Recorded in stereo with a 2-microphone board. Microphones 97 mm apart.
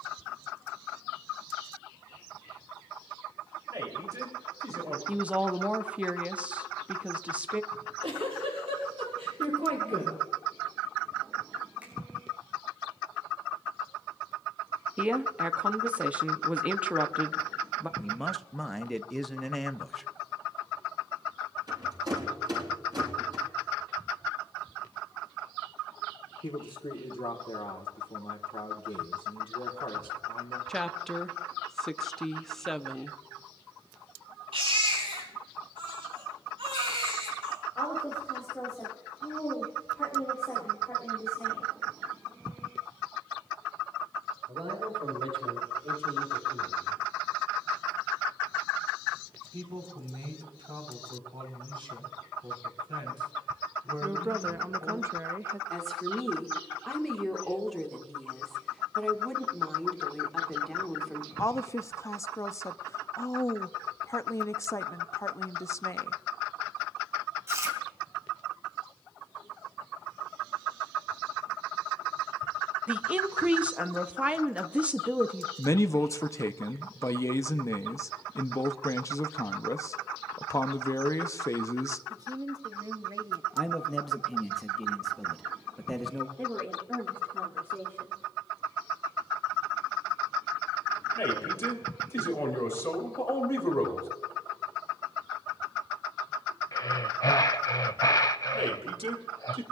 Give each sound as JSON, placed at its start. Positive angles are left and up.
{"t": 3.7, "sound": "a man speaking", "side_deg": -40, "distance_m": 3.0}
{"t": 5.1, "sound": "a woman speaking", "side_deg": -15, "distance_m": 0.7}
{"t": 7.7, "sound": "a giggle", "side_deg": -85, "distance_m": 6.5}
{"t": 11.8, "sound": "a finger snap", "side_deg": -15, "distance_m": 6.5}
{"t": 15.0, "sound": "a woman speaking", "side_deg": -15, "distance_m": 0.8}
{"t": 18.0, "sound": "a man speaking", "side_deg": 0, "distance_m": 0.6}
{"t": 21.7, "sound": "a rattle", "side_deg": -45, "distance_m": 4.5}
{"t": 26.4, "sound": "a man speaking", "side_deg": 65, "distance_m": 1.6}
{"t": 30.7, "sound": "a woman speaking", "side_deg": 5, "distance_m": 0.7}
{"t": 34.5, "sound": "a baby crying", "side_deg": -65, "distance_m": 5.0}
{"t": 37.8, "sound": "a woman speaking", "side_deg": 5, "distance_m": 5.0}
{"t": 44.5, "sound": "a man speaking", "side_deg": -75, "distance_m": 4.0}
{"t": 49.5, "sound": "a man speaking", "side_deg": -60, "distance_m": 4.0}
{"t": 54.0, "sound": "a woman speaking", "side_deg": -25, "distance_m": 0.6}
{"t": 55.7, "sound": "a woman speaking", "side_deg": 0, "distance_m": 1.6}
{"t": 61.4, "sound": "a woman speaking", "side_deg": 30, "distance_m": 0.6}
{"t": 67.5, "sound": "chewing", "side_deg": -30, "distance_m": 1.8}
{"t": 72.9, "sound": "a woman speaking", "side_deg": -10, "distance_m": 0.7}
{"t": 75.6, "sound": "a man speaking", "side_deg": 30, "distance_m": 0.7}
{"t": 82.1, "sound": "a woman speaking", "side_deg": -35, "distance_m": 0.9}
{"t": 83.5, "sound": "a man speaking", "side_deg": 0, "distance_m": 0.8}
{"t": 86.4, "sound": "a woman speaking", "side_deg": -20, "distance_m": 1.9}
{"t": 91.2, "sound": "a man speaking", "side_deg": 30, "distance_m": 4.5}
{"t": 96.7, "sound": "breathing", "side_deg": 35, "distance_m": 0.7}
{"t": 98.5, "sound": "a man speaking", "side_deg": -70, "distance_m": 2.0}